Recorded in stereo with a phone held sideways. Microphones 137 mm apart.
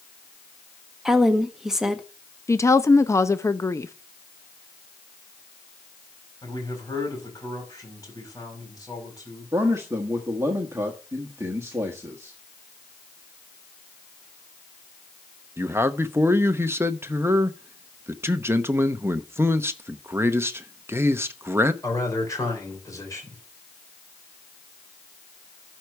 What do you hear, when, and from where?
1.1 s a woman speaking: 5° right (ahead or behind), 1.2 m
2.5 s a woman speaking: 20° left (ahead or behind), 0.5 m
6.4 s a man speaking: 25° left (ahead or behind), 5 m
9.5 s a man speaking: 20° right (ahead or behind), 1.4 m
15.6 s a man speaking: 20° right (ahead or behind), 0.8 m
21.8 s a man speaking: 25° left (ahead or behind), 4 m